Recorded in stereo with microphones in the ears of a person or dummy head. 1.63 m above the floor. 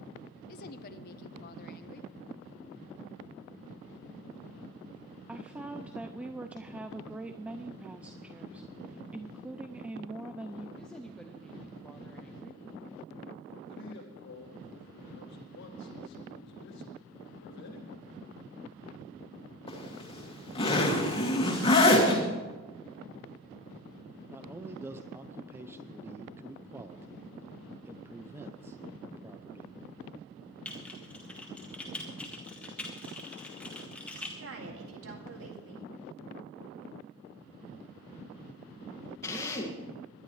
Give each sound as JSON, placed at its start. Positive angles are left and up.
{"t": 0.5, "sound": "a woman speaking", "side_deg": 60, "distance_m": 0.9}
{"t": 5.3, "sound": "a woman speaking", "side_deg": 0, "distance_m": 0.5}
{"t": 10.8, "sound": "a woman speaking", "side_deg": 0, "distance_m": 0.7}
{"t": 13.7, "sound": "a man speaking", "side_deg": 55, "distance_m": 2.0}
{"t": 19.7, "sound": "a zipper", "side_deg": 25, "distance_m": 2.0}
{"t": 24.3, "sound": "a man speaking", "side_deg": -10, "distance_m": 0.7}
{"t": 30.6, "sound": "typing on a keyboard", "side_deg": 5, "distance_m": 1.8}
{"t": 34.4, "sound": "a woman speaking", "side_deg": -80, "distance_m": 2.5}
{"t": 39.2, "sound": "a drill", "side_deg": 25, "distance_m": 2.0}